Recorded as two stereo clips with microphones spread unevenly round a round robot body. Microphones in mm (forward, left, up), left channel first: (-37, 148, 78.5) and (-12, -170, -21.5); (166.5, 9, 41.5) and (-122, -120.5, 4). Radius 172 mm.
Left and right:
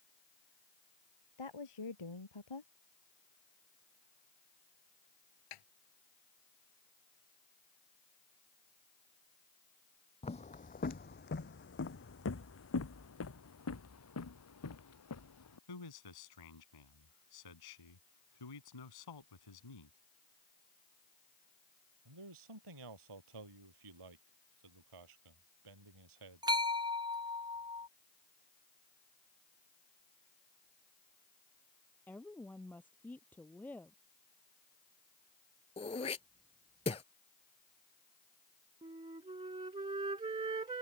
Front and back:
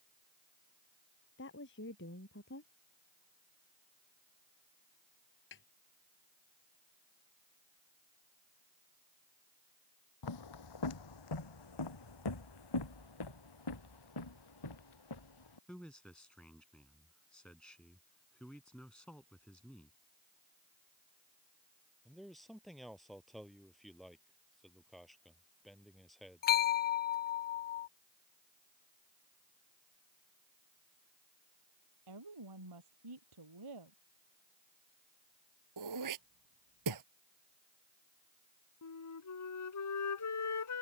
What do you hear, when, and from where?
1.4 s a woman speaking: 85° left
5.5 s a snare drum: 85° left
10.2 s footsteps: 30° left; by 15.6 s 50° left
15.7 s a man speaking: 110° left
22.1 s a man speaking: 65° right
26.4 s a bell: 35° right
32.1 s a woman speaking: straight behind
35.8 s throat clearing: 165° left
38.8 s a flute: 10° right